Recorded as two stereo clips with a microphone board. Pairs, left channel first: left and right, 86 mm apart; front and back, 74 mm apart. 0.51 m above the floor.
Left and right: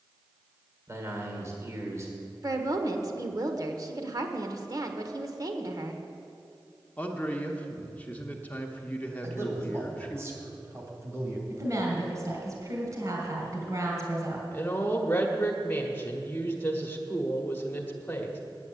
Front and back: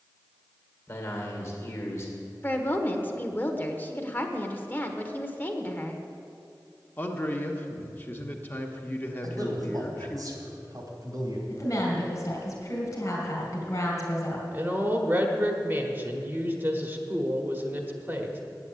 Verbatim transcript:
Thine eyes, ears. For a moment, bewildered, she could hardly understand what he was saying to her. Andrei Yefimych, isn't it time for you to have A your little beer? She was. false felt familiar. The man Bixby has proved to have had good grounds for his outbreak. An old red brick mansion used as a school was in its place.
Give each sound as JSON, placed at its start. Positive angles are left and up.
{"t": 0.9, "sound": "a man speaking", "azimuth_deg": -45, "distance_m": 2.0}
{"t": 2.4, "sound": "a woman speaking", "azimuth_deg": -60, "distance_m": 1.3}
{"t": 7.0, "sound": "a man speaking", "azimuth_deg": 35, "distance_m": 1.1}
{"t": 9.2, "sound": "a man speaking", "azimuth_deg": -150, "distance_m": 3.0}
{"t": 11.5, "sound": "a woman speaking", "azimuth_deg": -45, "distance_m": 2.5}
{"t": 14.5, "sound": "a woman speaking", "azimuth_deg": 140, "distance_m": 1.2}